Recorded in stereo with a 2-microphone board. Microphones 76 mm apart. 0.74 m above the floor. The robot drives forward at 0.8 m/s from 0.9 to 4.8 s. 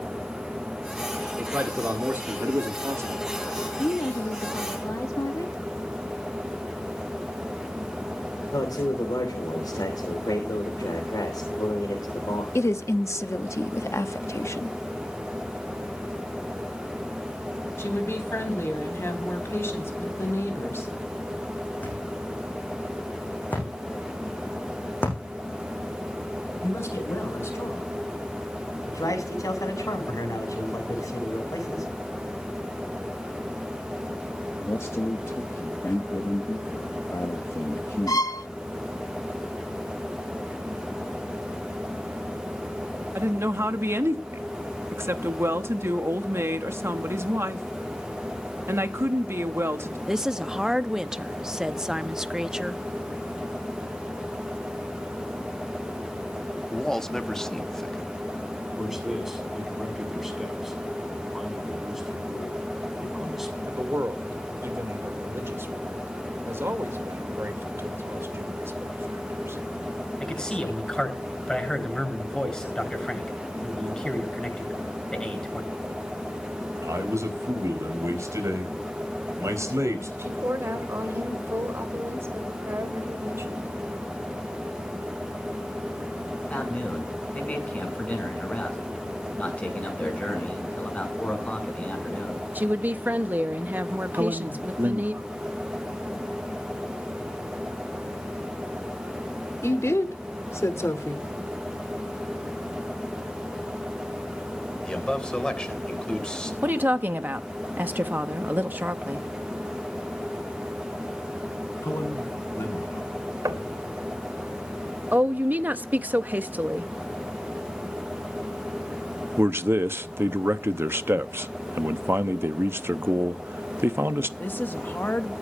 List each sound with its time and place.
1.4 s a man speaking: 25° right (ahead or behind), 2.5 m; by 3.3 s 45° right (ahead or behind), 1.7 m
3.8 s a woman speaking: 50° left (ahead or behind), 1.5 m
8.5 s a man speaking: 65° left (ahead or behind), 3 m
12.6 s a woman speaking: 45° left (ahead or behind), 1.1 m
17.8 s a woman speaking: 35° left (ahead or behind), 4.5 m
21.8 s a thud: 25° left (ahead or behind), 8.5 m
26.6 s a man speaking: 40° left (ahead or behind), 9.5 m
28.9 s a man speaking: 55° left (ahead or behind), 6 m
34.6 s a man speaking: 40° left (ahead or behind), 1.2 m
38.1 s a violin: 60° left (ahead or behind), 1.4 m
43.1 s a woman speaking: 35° right (ahead or behind), 1.2 m
50.1 s a woman speaking: 5° right (ahead or behind), 0.7 m
56.7 s a man speaking: 10° left (ahead or behind), 1.2 m
58.8 s a man speaking: 5° right (ahead or behind), 5.5 m
63.6 s a man speaking: 35° right (ahead or behind), 2.5 m
70.2 s a man speaking: 10° left (ahead or behind), 8.5 m
76.8 s a man speaking: 45° right (ahead or behind), 4.5 m
80.2 s a woman speaking: 35° right (ahead or behind), 3.5 m
86.4 s a man speaking: 20° left (ahead or behind), 6 m
92.5 s a woman speaking: 25° right (ahead or behind), 0.8 m
94.1 s a man speaking: 30° right (ahead or behind), 1.4 m
99.6 s a woman speaking: 40° left (ahead or behind), 2.5 m
104.8 s a man speaking: 10° left (ahead or behind), 3.5 m
106.6 s a woman speaking: 25° right (ahead or behind), 1.0 m
111.8 s a man speaking: 40° left (ahead or behind), 9.5 m
113.5 s knocking: 55° right (ahead or behind), 3 m
115.1 s a woman speaking: 25° right (ahead or behind), 0.7 m
119.4 s a man speaking: 35° right (ahead or behind), 0.7 m
124.4 s a woman speaking: 30° left (ahead or behind), 1.1 m